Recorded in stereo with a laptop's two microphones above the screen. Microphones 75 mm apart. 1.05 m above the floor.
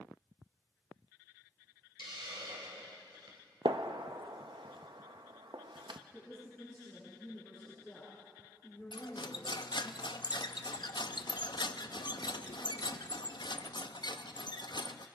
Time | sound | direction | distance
2.0 | a hiss | 80° right | 3 m
3.6 | a gunshot | 75° right (ahead or behind) | 1.0 m
6.1 | a woman speaking | 5° left (ahead or behind) | 9.5 m
8.9 | cutlery clinking | 70° left (ahead or behind) | 0.7 m